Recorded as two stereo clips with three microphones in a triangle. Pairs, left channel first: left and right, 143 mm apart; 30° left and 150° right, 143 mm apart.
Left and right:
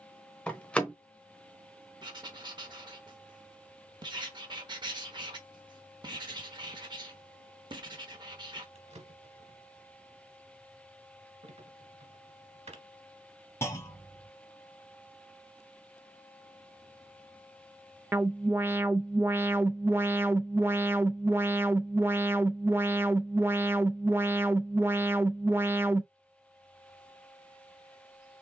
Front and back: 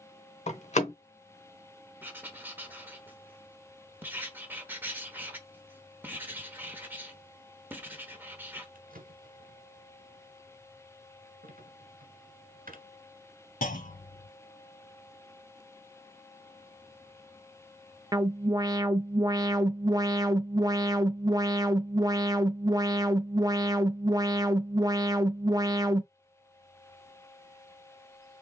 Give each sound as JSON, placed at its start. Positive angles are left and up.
{"t": 0.5, "sound": "a door slam", "azimuth_deg": 10, "distance_m": 0.9}
{"t": 2.0, "sound": "writing", "azimuth_deg": -85, "distance_m": 0.9}
{"t": 8.8, "sound": "a drawer", "azimuth_deg": -135, "distance_m": 1.2}
{"t": 13.6, "sound": "a clunk", "azimuth_deg": 20, "distance_m": 1.1}
{"t": 18.1, "sound": "an alarm", "azimuth_deg": -145, "distance_m": 0.5}